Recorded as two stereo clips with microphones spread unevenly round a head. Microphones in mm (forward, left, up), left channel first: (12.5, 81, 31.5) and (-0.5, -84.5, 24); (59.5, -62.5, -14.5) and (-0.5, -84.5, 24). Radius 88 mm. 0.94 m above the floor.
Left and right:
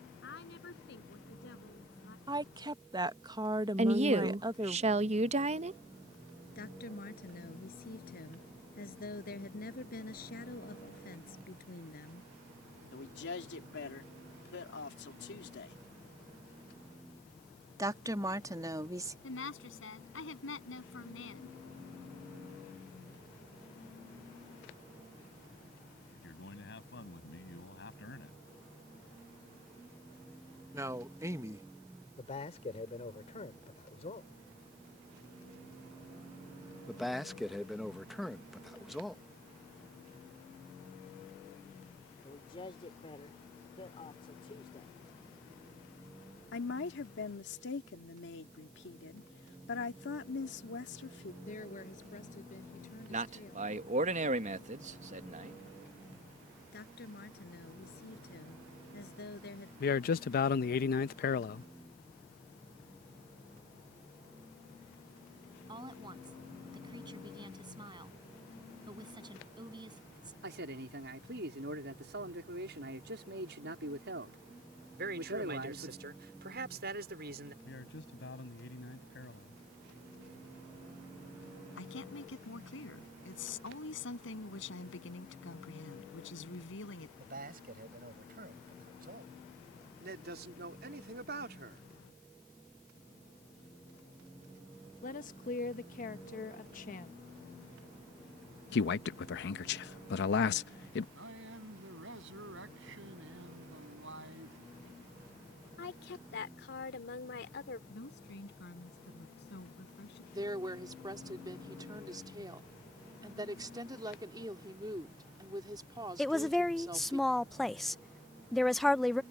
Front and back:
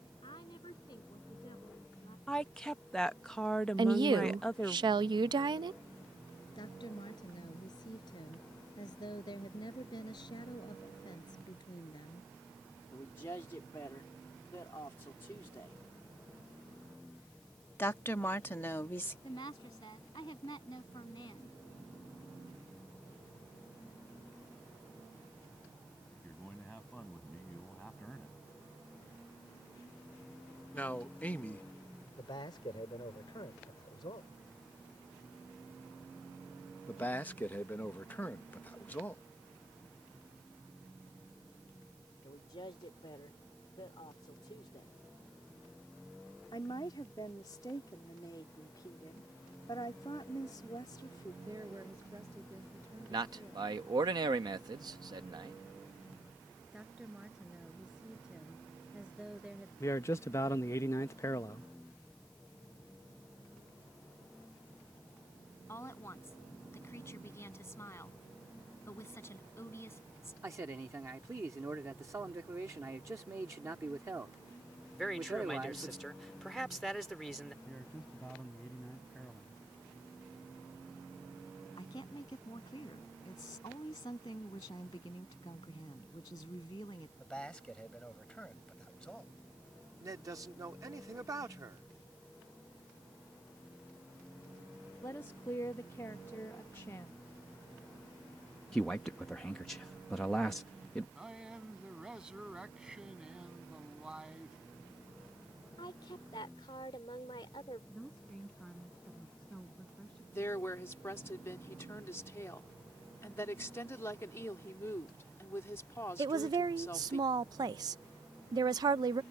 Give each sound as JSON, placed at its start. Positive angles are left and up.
{"t": 0.2, "sound": "a woman speaking", "azimuth_deg": 65}
{"t": 2.3, "sound": "a woman speaking", "azimuth_deg": -35}
{"t": 3.8, "sound": "a woman speaking", "azimuth_deg": -140}
{"t": 6.5, "sound": "a woman speaking", "azimuth_deg": 50}
{"t": 12.9, "sound": "a man speaking", "azimuth_deg": 80}
{"t": 17.8, "sound": "a woman speaking", "azimuth_deg": -25}
{"t": 19.2, "sound": "a woman speaking", "azimuth_deg": 80}
{"t": 26.1, "sound": "a man speaking", "azimuth_deg": 110}
{"t": 30.7, "sound": "a man speaking", "azimuth_deg": -25}
{"t": 32.2, "sound": "a man speaking", "azimuth_deg": 35}
{"t": 36.9, "sound": "a man speaking", "azimuth_deg": -5}
{"t": 42.2, "sound": "a man speaking", "azimuth_deg": 25}
{"t": 46.5, "sound": "a woman speaking", "azimuth_deg": 70}
{"t": 51.4, "sound": "a woman speaking", "azimuth_deg": 130}
{"t": 53.1, "sound": "a man speaking", "azimuth_deg": -130}
{"t": 56.7, "sound": "a woman speaking", "azimuth_deg": 115}
{"t": 59.8, "sound": "a man speaking", "azimuth_deg": 55}
{"t": 65.7, "sound": "a woman speaking", "azimuth_deg": -30}
{"t": 70.4, "sound": "a man speaking", "azimuth_deg": -110}
{"t": 75.0, "sound": "a man speaking", "azimuth_deg": -70}
{"t": 77.6, "sound": "a man speaking", "azimuth_deg": 110}
{"t": 81.8, "sound": "a woman speaking", "azimuth_deg": 75}
{"t": 87.2, "sound": "a man speaking", "azimuth_deg": -60}
{"t": 90.0, "sound": "a man speaking", "azimuth_deg": -125}
{"t": 95.0, "sound": "a woman speaking", "azimuth_deg": 50}
{"t": 98.7, "sound": "a man speaking", "azimuth_deg": 95}
{"t": 101.2, "sound": "a man speaking", "azimuth_deg": -85}
{"t": 105.8, "sound": "a woman speaking", "azimuth_deg": 65}
{"t": 107.9, "sound": "a woman speaking", "azimuth_deg": 110}
{"t": 110.3, "sound": "a woman speaking", "azimuth_deg": -25}
{"t": 116.2, "sound": "a woman speaking", "azimuth_deg": 180}